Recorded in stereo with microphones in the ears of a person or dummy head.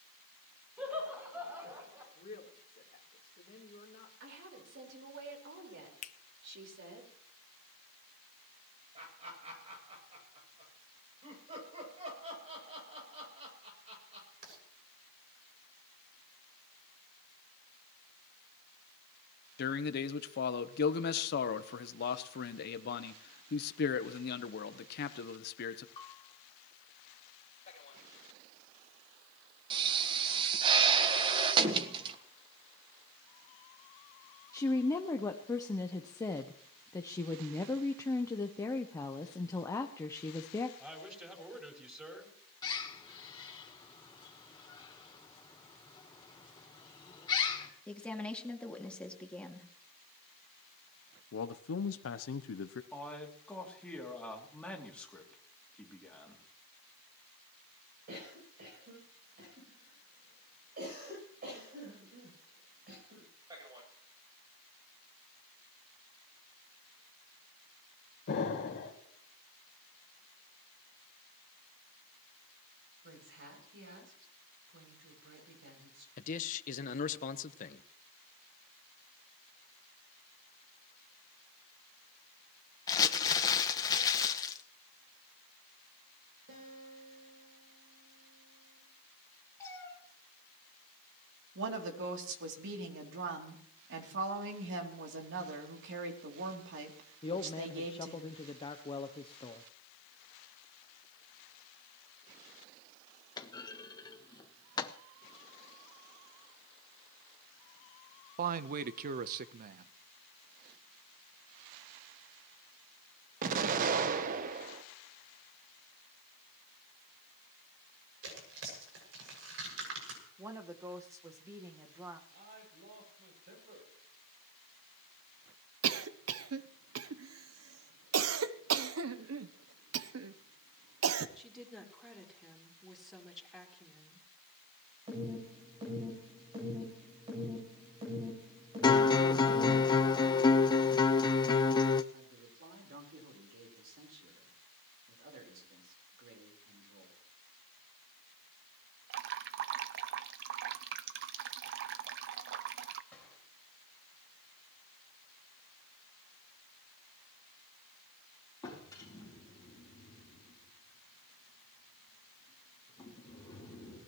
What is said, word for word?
Really, if that happens to them, you're not... I haven't sent him away at all yet, she said. During the days which followed, Gilgamesh sorrowed for his lost friend Eabani, whose spirit was in the underworld, the captive of the spirits of... She remembered what Percinet had said, that she would never return to the fairy palace until after she was dead. I wish to have a word with you, sir. The examination of the witnesses began. While the film was passing through the... I've got here a manuscript, he began. Prince Hat, he asked, pointing to a brightly bandaged... A dish is an unresponsive thing. One of the ghosts was beating a drum, and following him was another who carried the worm pipe. The old man had shuffled into the dark well of his store. Fine way to cure a sick man. One of the ghosts was beating a drum. I've lost my temper. She did not credit him with so much acumen. The reply Don Quixote gave the sanctuary, with other incidents grave and droll.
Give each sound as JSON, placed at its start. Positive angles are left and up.
{"t": 0.8, "sound": "laughter", "side_deg": -5, "distance_m": 8.0}
{"t": 2.1, "sound": "a woman speaking", "side_deg": 50, "distance_m": 3.5}
{"t": 4.2, "sound": "a woman speaking", "side_deg": -70, "distance_m": 5.0}
{"t": 6.0, "sound": "a finger snap", "side_deg": 45, "distance_m": 1.0}
{"t": 8.9, "sound": "laughter", "side_deg": -30, "distance_m": 7.5}
{"t": 14.4, "sound": "writing", "side_deg": -55, "distance_m": 6.5}
{"t": 19.6, "sound": "a man speaking", "side_deg": 65, "distance_m": 1.0}
{"t": 26.0, "sound": "a bell", "side_deg": 30, "distance_m": 2.5}
{"t": 27.7, "sound": "a man speaking", "side_deg": 40, "distance_m": 7.0}
{"t": 29.7, "sound": "a pop", "side_deg": -30, "distance_m": 1.3}
{"t": 34.5, "sound": "a woman speaking", "side_deg": 20, "distance_m": 0.8}
{"t": 40.8, "sound": "a man speaking", "side_deg": -5, "distance_m": 5.5}
{"t": 42.6, "sound": "a bird", "side_deg": 25, "distance_m": 3.0}
{"t": 47.9, "sound": "a woman speaking", "side_deg": 5, "distance_m": 2.5}
{"t": 51.3, "sound": "a man speaking", "side_deg": 80, "distance_m": 0.8}
{"t": 52.9, "sound": "a man speaking", "side_deg": 10, "distance_m": 3.0}
{"t": 58.1, "sound": "a cough", "side_deg": -45, "distance_m": 8.5}
{"t": 63.5, "sound": "a man speaking", "side_deg": -20, "distance_m": 8.5}
{"t": 68.3, "sound": "an explosion", "side_deg": 55, "distance_m": 3.5}
{"t": 73.0, "sound": "a woman speaking", "side_deg": -65, "distance_m": 7.5}
{"t": 76.2, "sound": "a man speaking", "side_deg": 45, "distance_m": 1.1}
{"t": 82.9, "sound": "crumpling", "side_deg": 20, "distance_m": 1.3}
{"t": 86.5, "sound": "a guitar", "side_deg": -65, "distance_m": 9.5}
{"t": 89.6, "sound": "a cat meowing", "side_deg": 15, "distance_m": 5.5}
{"t": 91.5, "sound": "a woman speaking", "side_deg": -75, "distance_m": 3.0}
{"t": 97.2, "sound": "a man speaking", "side_deg": 30, "distance_m": 0.7}
{"t": 103.4, "sound": "a clunk", "side_deg": 20, "distance_m": 0.8}
{"t": 108.4, "sound": "a woman speaking", "side_deg": -50, "distance_m": 0.8}
{"t": 113.4, "sound": "an explosion", "side_deg": -50, "distance_m": 1.0}
{"t": 118.2, "sound": "tearing paper", "side_deg": -90, "distance_m": 6.5}
{"t": 120.4, "sound": "a woman speaking", "side_deg": -10, "distance_m": 1.6}
{"t": 122.3, "sound": "a man speaking", "side_deg": -45, "distance_m": 7.5}
{"t": 125.8, "sound": "a cough", "side_deg": -85, "distance_m": 0.8}
{"t": 131.4, "sound": "a woman speaking", "side_deg": 0, "distance_m": 4.0}
{"t": 135.1, "sound": "an alarm", "side_deg": -25, "distance_m": 8.0}
{"t": 138.8, "sound": "a guitar", "side_deg": 25, "distance_m": 0.6}
{"t": 142.1, "sound": "a man speaking", "side_deg": -75, "distance_m": 4.5}
{"t": 149.1, "sound": "dripping", "side_deg": -60, "distance_m": 0.7}
{"t": 153.1, "sound": "a gunshot", "side_deg": 10, "distance_m": 5.0}
{"t": 158.6, "sound": "a drawer", "side_deg": 20, "distance_m": 6.0}